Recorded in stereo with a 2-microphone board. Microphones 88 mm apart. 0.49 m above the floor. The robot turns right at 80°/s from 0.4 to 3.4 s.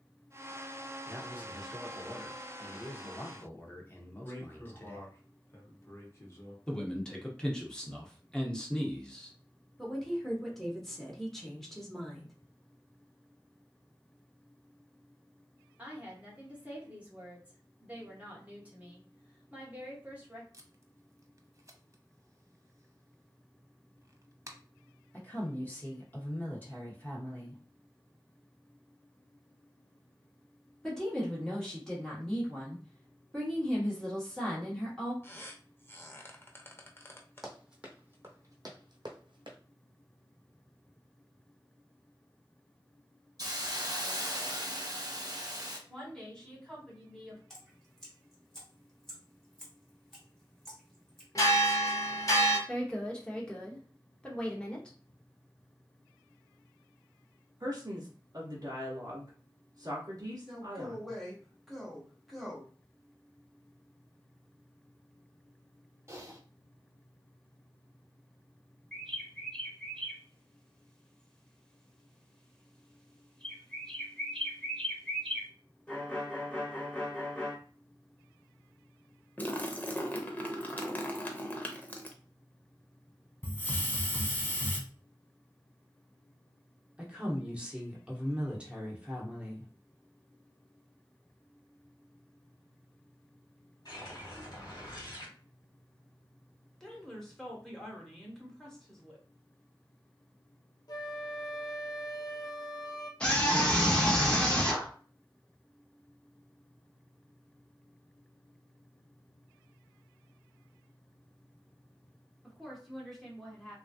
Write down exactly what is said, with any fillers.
That was the historical order, and it is the logical order in most Break minds her today. Heart and break his up. The women take a pinch of snuff and sneeze. But when he heard what David said, he changed his mind. I had nothing to say to these words. They were not new to me. My very first rec... I come, you see, of a military family. But David would know she did not need one, bringing him his little son in her own... One day she accompanied me... Very good, very good. But wait a minute. Persons of the dialogue. Socrates, no, go Ion. away. Go, go. I come, you see, of a military family. Danglars felt the irony and compressed his lip. Of course, you understand what had happened.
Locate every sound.
1.1 s a man speaking: 25° right (ahead or behind), 0.7 m; by 5.1 s 25° left (ahead or behind), 0.7 m
4.2 s a man speaking: 30° left (ahead or behind), 1.0 m
6.7 s a man speaking: 10° left (ahead or behind), 0.7 m
9.8 s a woman speaking: 5° left (ahead or behind), 1.0 m
15.8 s a woman speaking: 15° right (ahead or behind), 1.1 m
20.5 s tape being pulled: 35° right (ahead or behind), 0.5 m
25.1 s a woman speaking: 20° left (ahead or behind), 1.0 m
30.8 s a woman speaking: 5° left (ahead or behind), 1.2 m
35.2 s a squeak: 25° left (ahead or behind), 0.6 m
37.4 s running footsteps: centre (ahead or behind), 1.1 m; by 39.6 s 70° right (ahead or behind), 1.2 m
43.4 s a hiss: 50° right (ahead or behind), 0.8 m
45.9 s a woman speaking: 10° left (ahead or behind), 1.8 m
47.5 s dripping: 5° left (ahead or behind), 1.1 m
51.4 s a bell: 40° left (ahead or behind), 1.4 m
52.7 s a woman speaking: 10° left (ahead or behind), 0.8 m
57.6 s a man speaking: 40° right (ahead or behind), 1.3 m
60.5 s a man speaking: centre (ahead or behind), 1.3 m
66.1 s typing on a keyboard: 30° right (ahead or behind), 1.1 m
68.9 s a bird: 10° left (ahead or behind), 0.6 m
75.9 s a violin: 15° left (ahead or behind), 1.1 m
79.4 s a splash: 20° left (ahead or behind), 0.6 m
83.4 s a hiss: 20° left (ahead or behind), 0.7 m
87.0 s a woman speaking: 15° right (ahead or behind), 0.8 m
93.8 s a whoosh: 50° left (ahead or behind), 1.9 m
96.8 s a woman speaking: 5° left (ahead or behind), 1.1 m
100.9 s a flute: 50° left (ahead or behind), 0.6 m
103.2 s a scream: 10° left (ahead or behind), 1.0 m
112.4 s a woman speaking: centre (ahead or behind), 1.2 m